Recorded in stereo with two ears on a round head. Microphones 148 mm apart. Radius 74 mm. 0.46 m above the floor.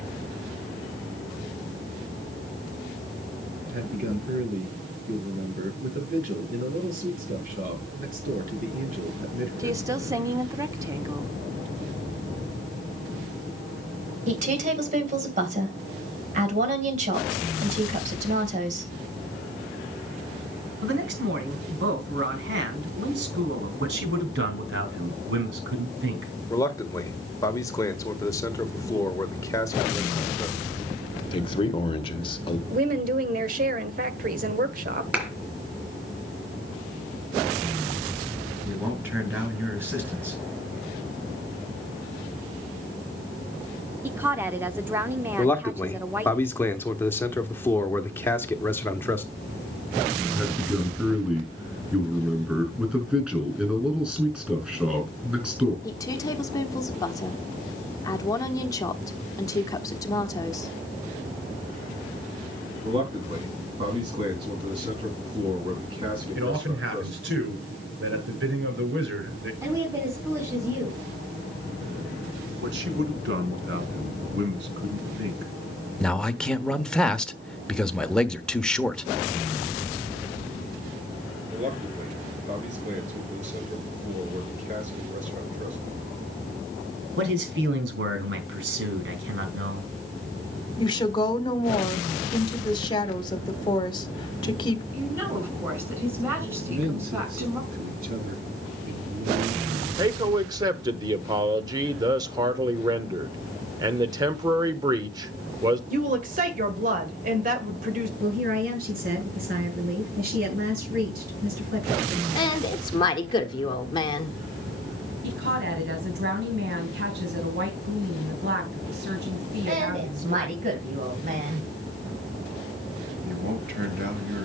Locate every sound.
3.7 s a man speaking: 55° right (ahead or behind), 6 m
9.6 s a woman speaking: 20° right (ahead or behind), 1.0 m
14.3 s a woman speaking: 45° right (ahead or behind), 3 m
20.8 s a man speaking: 75° right (ahead or behind), 3.5 m
23.8 s a man speaking: 75° right (ahead or behind), 4.5 m
26.5 s a man speaking: 20° left (ahead or behind), 1.5 m
31.3 s a man speaking: 30° left (ahead or behind), 1.4 m
32.7 s a woman speaking: 55° right (ahead or behind), 1.5 m
35.1 s a clap: 10° right (ahead or behind), 6 m
38.6 s a man speaking: 15° right (ahead or behind), 6.5 m
44.0 s a woman speaking: 15° right (ahead or behind), 1.0 m
45.4 s a man speaking: 15° left (ahead or behind), 1.3 m
50.3 s a man speaking: 10° right (ahead or behind), 6 m
55.8 s a woman speaking: 20° left (ahead or behind), 1.3 m
62.8 s a man speaking: 35° right (ahead or behind), 5 m
66.3 s a man speaking: 75° right (ahead or behind), 6 m
69.6 s a woman speaking: 15° right (ahead or behind), 4 m
72.6 s a man speaking: 75° right (ahead or behind), 4 m
76.0 s a man speaking: 5° left (ahead or behind), 1.1 m
81.5 s a man speaking: 45° right (ahead or behind), 8 m
87.2 s a man speaking: 75° right (ahead or behind), 3.5 m
90.8 s a woman speaking: 25° left (ahead or behind), 1.5 m
94.9 s a woman speaking: 15° right (ahead or behind), 6 m
96.6 s a man speaking: 60° right (ahead or behind), 3.5 m
100.0 s a man speaking: 25° right (ahead or behind), 1.1 m
105.9 s a woman speaking: 50° right (ahead or behind), 2 m
108.2 s a woman speaking: 60° right (ahead or behind), 7 m
112.3 s a woman speaking: 30° left (ahead or behind), 1.3 m
115.2 s a woman speaking: 70° right (ahead or behind), 3.5 m
119.7 s a woman speaking: 50° right (ahead or behind), 2.5 m
123.2 s a man speaking: 60° right (ahead or behind), 6 m